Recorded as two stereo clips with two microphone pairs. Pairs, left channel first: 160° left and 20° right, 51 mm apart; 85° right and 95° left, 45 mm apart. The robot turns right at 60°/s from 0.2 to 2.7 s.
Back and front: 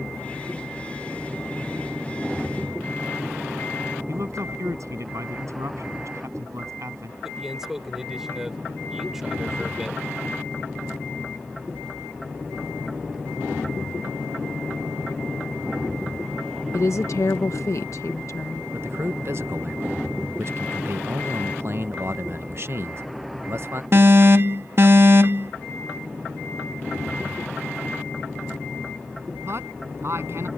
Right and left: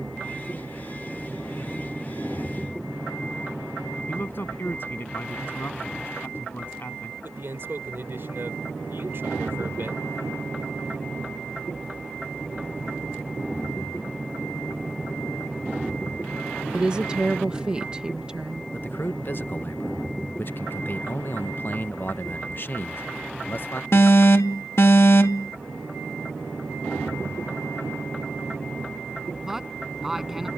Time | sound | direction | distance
4.1 | a man speaking | 40° right | ?
7.2 | a man speaking | 60° left | ?
16.7 | a woman speaking | 165° left | ?
18.7 | a man speaking | 50° right | ?
23.9 | an alarm | 60° right | ?
29.4 | a woman speaking | 15° left | ?